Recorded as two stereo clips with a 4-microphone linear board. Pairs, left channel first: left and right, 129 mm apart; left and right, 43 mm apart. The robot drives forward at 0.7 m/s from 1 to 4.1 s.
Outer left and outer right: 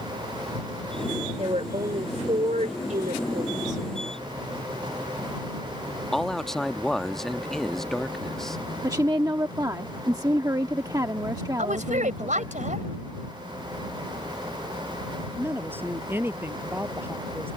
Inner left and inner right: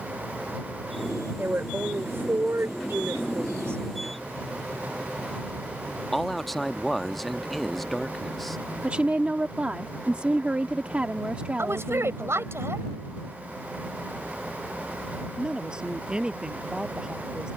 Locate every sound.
1.4 s a woman speaking: 50° right (ahead or behind); by 3.8 s 65° right (ahead or behind)
6.1 s a man speaking: 5° left (ahead or behind)
8.8 s a woman speaking: 30° right (ahead or behind)
11.6 s a woman speaking: 75° right (ahead or behind)
15.4 s a woman speaking: 15° right (ahead or behind)